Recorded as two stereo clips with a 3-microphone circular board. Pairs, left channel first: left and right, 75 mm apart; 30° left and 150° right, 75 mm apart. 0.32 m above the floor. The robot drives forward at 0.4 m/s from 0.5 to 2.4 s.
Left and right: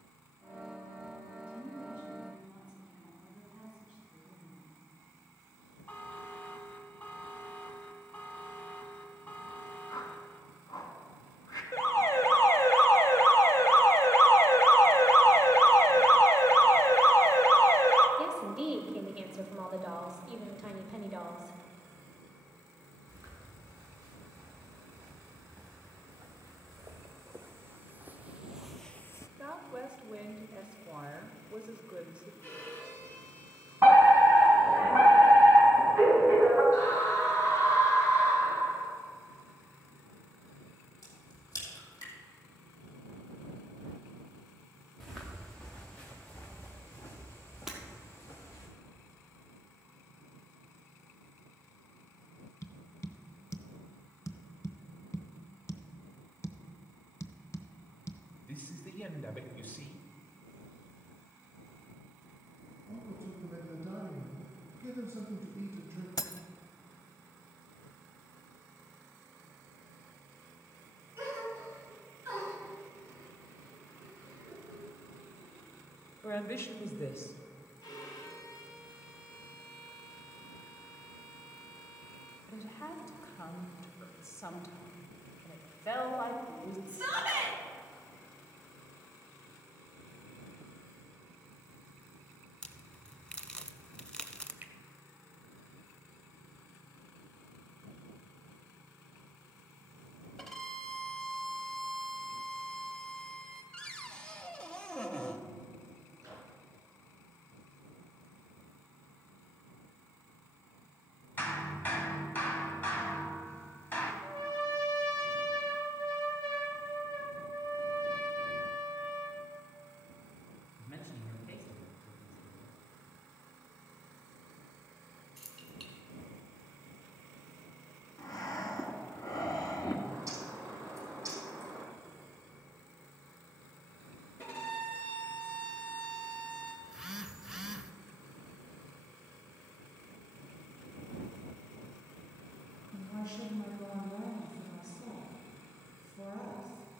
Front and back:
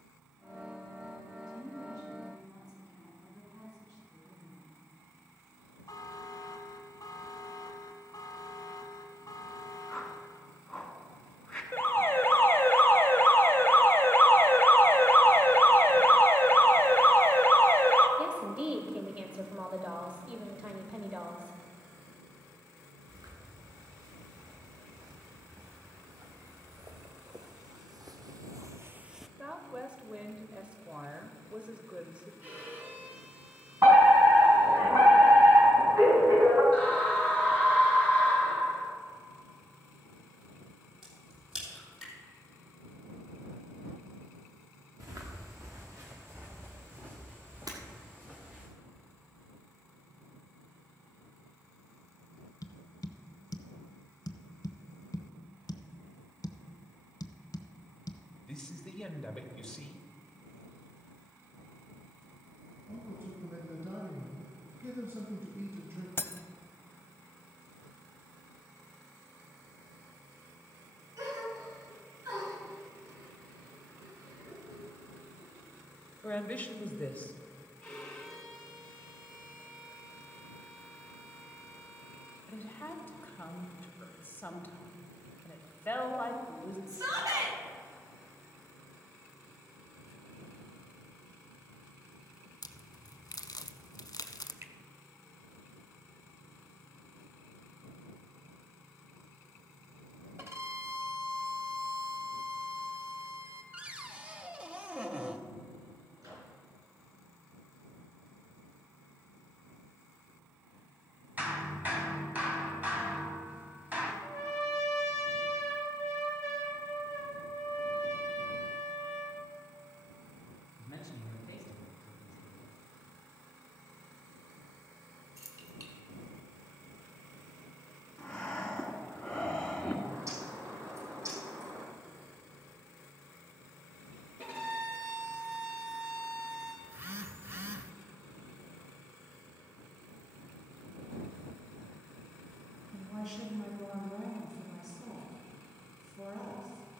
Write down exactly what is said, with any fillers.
Southwest Wind, Esquire, was as good as it was. This is the end of it, you see. Uncle took them in the dining room. Give them something to eat and drink. Her ambition was this. It had to come to Earth sometime, and it felt like it was... Stop it! Why shouldn't I go on learning for myself, for us?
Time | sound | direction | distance
1.4 | a woman speaking | 155° right | 3 m
5.9 | a buzzer | 30° left | 1.0 m
9.9 | a whoosh | 110° left | 1.6 m
11.7 | an alarm | 75° left | 1.0 m
18.2 | a woman speaking | 155° right | 1.0 m
23.1 | footsteps | 135° right | 5 m
29.4 | a woman speaking | 125° right | 0.8 m
32.4 | a violin | 145° left | 2.5 m
33.8 | a fire alarm | 140° right | 4.5 m
36.7 | a scream | 140° left | 4.5 m
41.0 | a crack | 130° left | 3.5 m
45.0 | footsteps | 175° left | 2.5 m
47.7 | breaking glass | 175° right | 1.8 m
52.6 | tapping | 45° left | 0.8 m
58.5 | a man speaking | 100° left | 1.4 m
62.9 | a man speaking | 120° right | 2 m
66.2 | breaking glass | 80° left | 0.6 m
71.2 | a gasp | 140° right | 4 m
76.2 | a woman speaking | 85° left | 1.1 m
77.8 | a violin | 105° left | 2.5 m
82.5 | a woman speaking | 80° left | 1.3 m
86.9 | a shout | 155° right | 3 m
92.6 | a crack | 15° left | 0.6 m
94.6 | a finger snap | 145° right | 1.1 m
100.4 | a violin | 175° left | 1.0 m
103.7 | a cupboard door | 155° left | 0.8 m
106.2 | a microwave | 130° right | 4.5 m
111.4 | hammering | 150° left | 1.8 m
114.2 | a trumpet | 170° left | 2.5 m
120.8 | a man speaking | 40° left | 1.7 m
125.4 | keys jangling | straight behind | 2 m
128.2 | breathing | 105° left | 1.8 m
130.1 | a bird | 120° right | 3.5 m
134.4 | a violin | 150° left | 4 m
136.8 | a phone buzzing | 165° right | 0.5 m
142.9 | a woman speaking | 120° left | 4.5 m